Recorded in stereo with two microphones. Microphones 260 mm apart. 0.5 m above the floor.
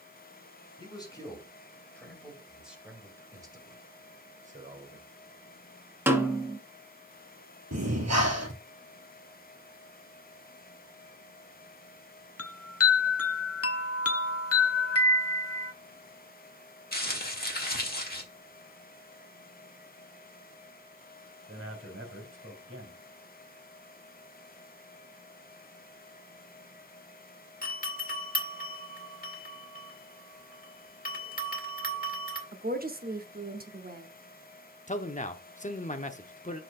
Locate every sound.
0.8 s a man speaking: 15° left (ahead or behind), 2.5 m; by 5.1 s 40° right (ahead or behind), 2.0 m
6.1 s a snare drum: 10° right (ahead or behind), 1.3 m
7.7 s breathing: 80° right, 1.7 m
12.4 s a chime: 65° left (ahead or behind), 0.6 m
16.9 s crumpling: 35° left (ahead or behind), 1.4 m
21.5 s a man speaking: 50° right (ahead or behind), 2.5 m
27.6 s a doorbell: 30° left (ahead or behind), 2 m
32.5 s a woman speaking: 35° right (ahead or behind), 0.9 m
34.9 s a man speaking: 30° left (ahead or behind), 0.8 m